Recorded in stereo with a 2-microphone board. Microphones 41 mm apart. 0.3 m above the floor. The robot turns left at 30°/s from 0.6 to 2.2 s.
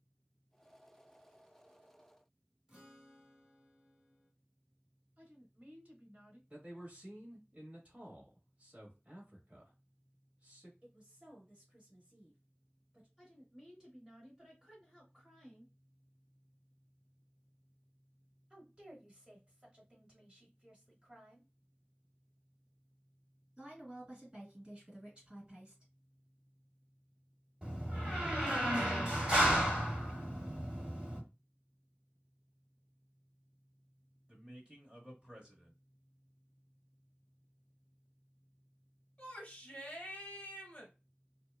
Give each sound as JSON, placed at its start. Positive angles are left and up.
{"t": 2.7, "sound": "a guitar", "side_deg": -20, "distance_m": 1.8}
{"t": 5.2, "sound": "a woman speaking", "side_deg": -40, "distance_m": 1.2}
{"t": 6.5, "sound": "a man speaking", "side_deg": -35, "distance_m": 1.1}
{"t": 10.8, "sound": "a woman speaking", "side_deg": -30, "distance_m": 1.2}
{"t": 13.2, "sound": "a woman speaking", "side_deg": -10, "distance_m": 0.9}
{"t": 18.5, "sound": "a woman speaking", "side_deg": -25, "distance_m": 1.2}
{"t": 23.6, "sound": "a woman speaking", "side_deg": -30, "distance_m": 1.9}
{"t": 27.6, "sound": "a door slam", "side_deg": -20, "distance_m": 1.1}
{"t": 34.3, "sound": "a man speaking", "side_deg": -25, "distance_m": 0.9}
{"t": 39.2, "sound": "a shout", "side_deg": 25, "distance_m": 1.0}